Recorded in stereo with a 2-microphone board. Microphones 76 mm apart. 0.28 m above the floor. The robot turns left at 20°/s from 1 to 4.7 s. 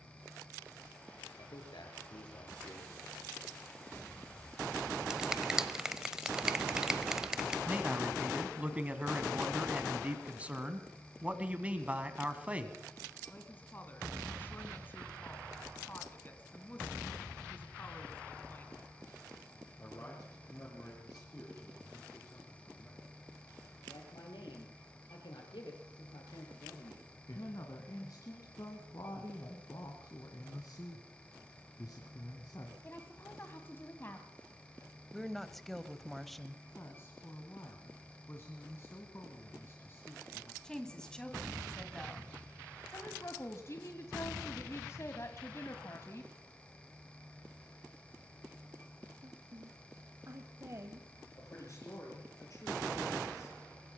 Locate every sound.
1.4 s a man speaking: 85° left, 5 m; by 3.0 s 55° left, 5 m
5.1 s a finger snap: 5° right (ahead or behind), 0.8 m
7.7 s a man speaking: 15° right (ahead or behind), 1.9 m
13.3 s a woman speaking: 25° left (ahead or behind), 2.5 m
19.8 s a man speaking: 35° left (ahead or behind), 6 m
23.9 s a man speaking: 80° left, 6 m
27.3 s a woman speaking: 50° left (ahead or behind), 2 m
32.8 s a woman speaking: 30° left (ahead or behind), 1.5 m
35.1 s a woman speaking: 5° left (ahead or behind), 1.1 m
36.8 s a woman speaking: 30° left (ahead or behind), 2 m
40.6 s a woman speaking: 10° left (ahead or behind), 2 m
42.9 s a woman speaking: 40° left (ahead or behind), 1.4 m
49.2 s a woman speaking: 40° right (ahead or behind), 1.4 m
51.4 s a man speaking: 45° left (ahead or behind), 7.5 m